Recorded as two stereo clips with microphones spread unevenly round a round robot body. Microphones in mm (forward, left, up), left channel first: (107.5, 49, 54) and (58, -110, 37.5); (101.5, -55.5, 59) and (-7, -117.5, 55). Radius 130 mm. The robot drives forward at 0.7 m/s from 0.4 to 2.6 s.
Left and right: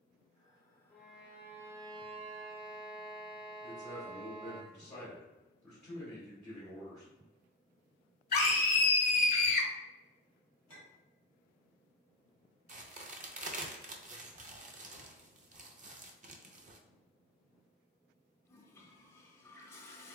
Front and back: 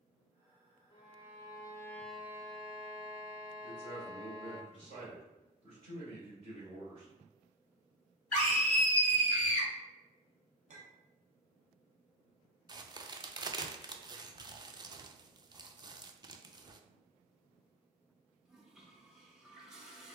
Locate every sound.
0.9 s a violin: 15° right, 1.1 m; by 4.6 s 115° right, 0.5 m
3.6 s a man speaking: 160° left, 1.9 m
8.3 s a scream: 115° left, 1.0 m
10.7 s a clink: 165° right, 0.9 m
12.7 s a crack: 100° right, 0.6 m
18.4 s a toilet flushing: 135° left, 0.7 m